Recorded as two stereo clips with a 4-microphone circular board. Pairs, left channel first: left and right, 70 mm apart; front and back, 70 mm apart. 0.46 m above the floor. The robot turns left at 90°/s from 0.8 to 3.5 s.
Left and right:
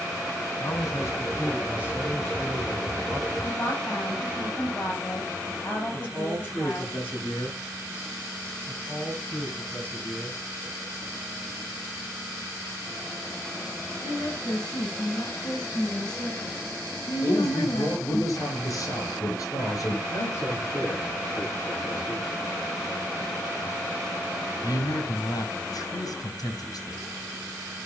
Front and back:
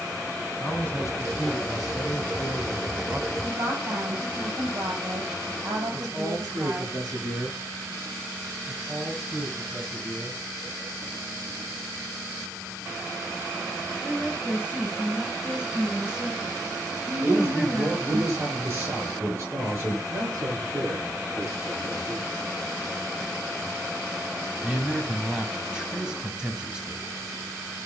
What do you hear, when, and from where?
0.6 s a man speaking: 65° left, 4.5 m; by 3.3 s 160° right, 4.5 m
3.4 s a woman speaking: 160° left, 3.5 m; by 6.9 s 155° left, 3.5 m
5.9 s a man speaking: 150° left, 6.5 m
8.7 s a man speaking: 160° left, 3.5 m
14.0 s a woman speaking: 105° left, 3.5 m
17.2 s a man speaking: 130° left, 7 m
20.1 s a man speaking: 140° left, 9 m
24.6 s a man speaking: 105° left, 3 m